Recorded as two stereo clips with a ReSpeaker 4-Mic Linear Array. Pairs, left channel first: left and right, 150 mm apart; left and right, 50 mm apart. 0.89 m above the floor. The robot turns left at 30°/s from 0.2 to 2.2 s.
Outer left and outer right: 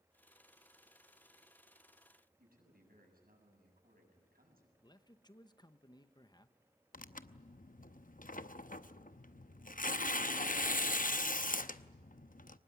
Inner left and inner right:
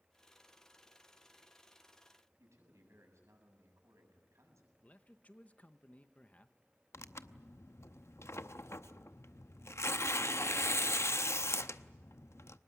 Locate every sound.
2.4 s a man speaking: 75° right (ahead or behind), 7 m
4.8 s a man speaking: 30° left (ahead or behind), 0.9 m
6.9 s tearing paper: 65° left (ahead or behind), 0.7 m